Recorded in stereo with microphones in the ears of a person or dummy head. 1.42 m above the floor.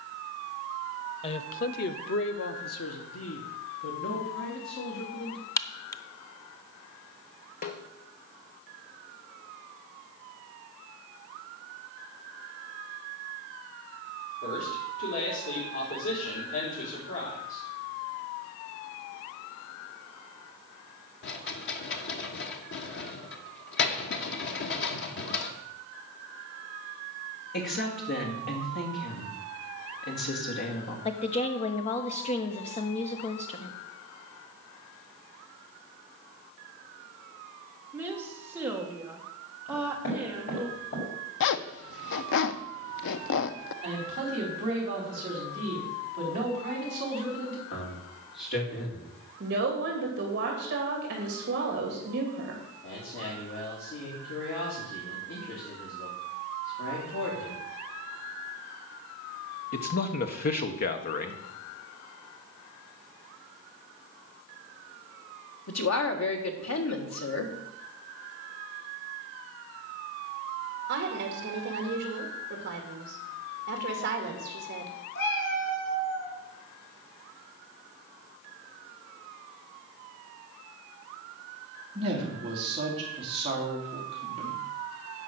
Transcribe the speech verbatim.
I have plenty of brave officers indeed, but no private soldier will... First, to lay asleep opposition and to surprise. Accept then and thank him, insisted Annabel. Like the jangling of all the strings of some musical instrument. Miss Sylvia, uh, and... I have plenty of brave officers indeed, but no private soldier would... Um, step in. No one but the watchdog and the swallows knew her. And Samuel, seeing curiosity and interest in his look, sprang toward him. It's not an official gathering. But you are a very good penman, sir. I haven't noticed anything unusual, replied Rose. After a silence, she said, never was such a sorrowful company.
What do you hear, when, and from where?
1.2 s a man speaking: 30° left (ahead or behind), 0.8 m; by 5.5 s 60° left (ahead or behind), 2.5 m
5.6 s a crack: 20° left (ahead or behind), 0.7 m
7.6 s a snare drum: 45° left (ahead or behind), 0.9 m
14.4 s a man speaking: 80° left, 4.5 m
21.2 s a rattle: 65° left (ahead or behind), 1.1 m
27.5 s a woman speaking: 55° left (ahead or behind), 2.5 m
31.1 s a woman speaking: 35° left (ahead or behind), 1.2 m
37.9 s a woman speaking: 10° right (ahead or behind), 1.7 m
39.7 s knocking: 70° left (ahead or behind), 6 m
41.4 s a zipper: 70° left (ahead or behind), 0.6 m
43.8 s a man speaking: 35° right (ahead or behind), 4.5 m
47.7 s a man speaking: 50° left (ahead or behind), 3.5 m
49.4 s a woman speaking: 60° right (ahead or behind), 3 m
52.8 s a man speaking: 70° left (ahead or behind), 3.5 m
59.7 s a man speaking: 45° left (ahead or behind), 0.9 m
65.7 s a woman speaking: 75° left (ahead or behind), 1.6 m
70.9 s a woman speaking: 55° right (ahead or behind), 2.0 m
75.2 s a cat meowing: 70° left (ahead or behind), 3.5 m
82.0 s a woman speaking: 30° right (ahead or behind), 2.5 m